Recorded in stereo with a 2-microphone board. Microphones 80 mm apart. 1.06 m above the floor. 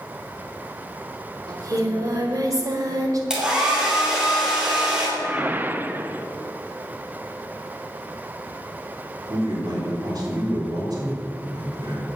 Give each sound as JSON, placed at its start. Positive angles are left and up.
{"t": 1.5, "sound": "singing", "side_deg": -45, "distance_m": 1.6}
{"t": 3.3, "sound": "a hair dryer", "side_deg": -10, "distance_m": 2.5}
{"t": 5.2, "sound": "a whoosh", "side_deg": -25, "distance_m": 0.5}
{"t": 9.3, "sound": "a man speaking", "side_deg": -55, "distance_m": 3.5}